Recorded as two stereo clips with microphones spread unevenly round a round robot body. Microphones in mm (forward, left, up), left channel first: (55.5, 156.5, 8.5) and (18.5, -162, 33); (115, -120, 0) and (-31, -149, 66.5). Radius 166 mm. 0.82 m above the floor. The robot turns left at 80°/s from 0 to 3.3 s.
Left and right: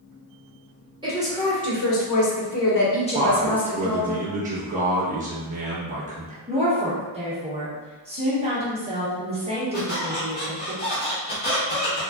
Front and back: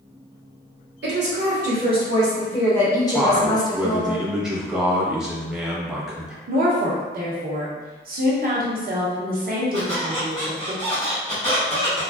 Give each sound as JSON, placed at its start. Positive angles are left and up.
{"t": 1.0, "sound": "a woman speaking", "azimuth_deg": -175, "distance_m": 0.8}
{"t": 3.1, "sound": "a man speaking", "azimuth_deg": -30, "distance_m": 0.9}
{"t": 6.5, "sound": "a woman speaking", "azimuth_deg": -160, "distance_m": 0.7}
{"t": 9.7, "sound": "a squeak", "azimuth_deg": 95, "distance_m": 1.4}